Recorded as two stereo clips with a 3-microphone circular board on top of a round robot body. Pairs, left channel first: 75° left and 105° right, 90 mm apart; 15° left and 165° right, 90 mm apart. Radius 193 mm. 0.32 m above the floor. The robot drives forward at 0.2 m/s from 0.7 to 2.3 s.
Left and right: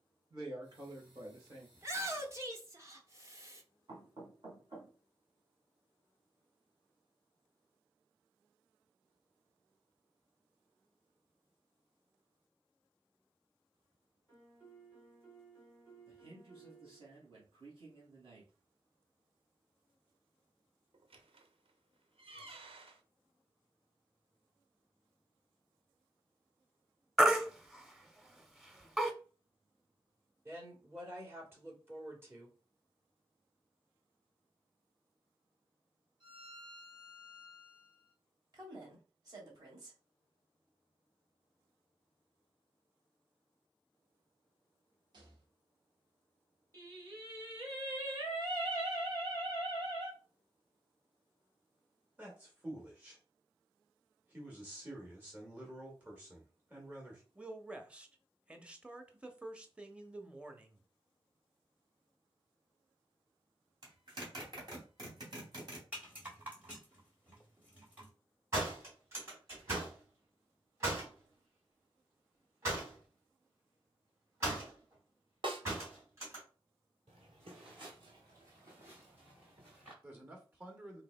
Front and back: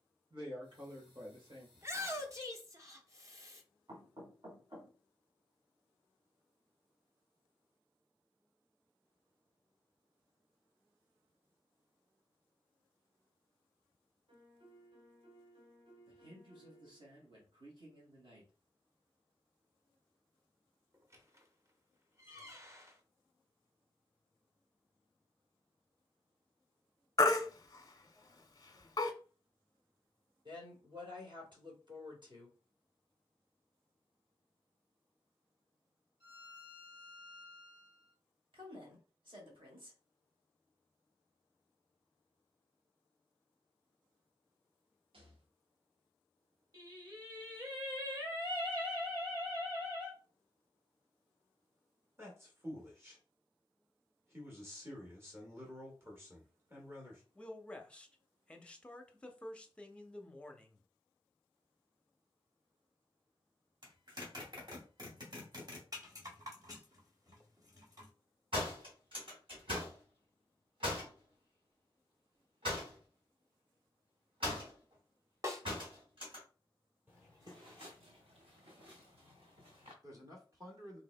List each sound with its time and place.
0.3 s a woman speaking: 145° right, 2.5 m
1.8 s a shout: 130° right, 1.2 m; by 3.6 s 140° right, 1.2 m
3.9 s knocking: 130° right, 2 m
14.3 s a piano: 170° right, 1.7 m
16.1 s a man speaking: 130° right, 3 m
20.9 s a squeak: 105° right, 0.7 m
27.2 s a baby crying: 20° right, 0.8 m
30.4 s a woman speaking: 165° right, 2 m
36.2 s a violin: 135° right, 1.9 m
38.5 s a woman speaking: 150° right, 2.5 m
45.1 s a rattle: 145° right, 1.0 m
46.7 s singing: 140° right, 1.8 m
52.2 s a man speaking: 145° right, 1.6 m
57.4 s a man speaking: 45° right, 0.9 m
63.8 s a zipper: 140° right, 2.5 m
65.9 s a rattle: 165° right, 1.8 m
68.5 s a door slam: 160° right, 3 m
75.4 s a snare drum: 115° right, 1.0 m
77.1 s footsteps: 90° right, 0.5 m; by 79.9 s straight behind, 1.5 m
80.0 s a man speaking: 155° right, 1.7 m